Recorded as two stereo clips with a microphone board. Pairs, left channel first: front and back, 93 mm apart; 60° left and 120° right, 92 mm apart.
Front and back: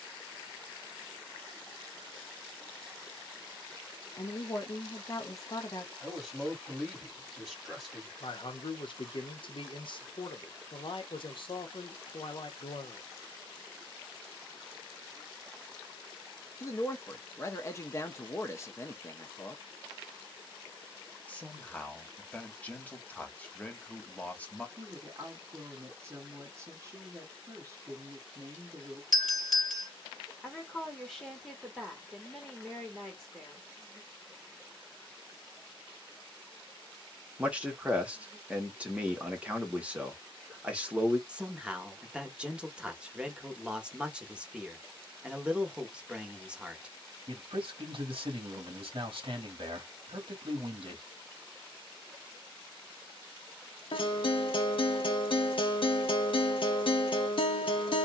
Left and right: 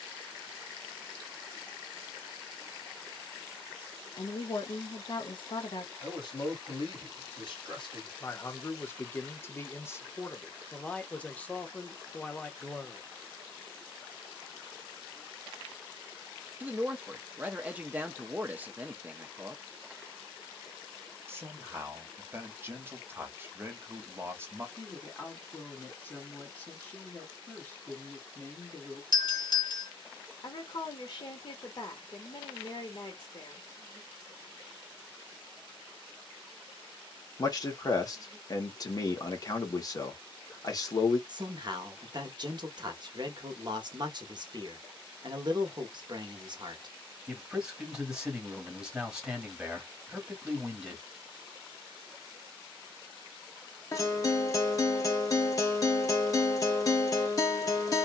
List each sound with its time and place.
4.2 s a woman speaking: 45° left, 0.8 m
6.0 s a man speaking: 85° left, 1.9 m
8.2 s a man speaking: straight ahead, 0.9 m
10.7 s a man speaking: 15° right, 0.8 m
16.6 s a man speaking: 50° right, 0.5 m
21.3 s a man speaking: 65° right, 1.1 m
24.8 s a woman speaking: 130° left, 1.6 m
29.1 s a doorbell: 90° left, 2 m
30.4 s a woman speaking: 90° left, 1.6 m
37.4 s a man speaking: 105° left, 1.2 m
41.3 s a man speaking: 100° right, 0.9 m
47.3 s a man speaking: 160° left, 1.5 m
53.9 s a guitar: 10° left, 0.9 m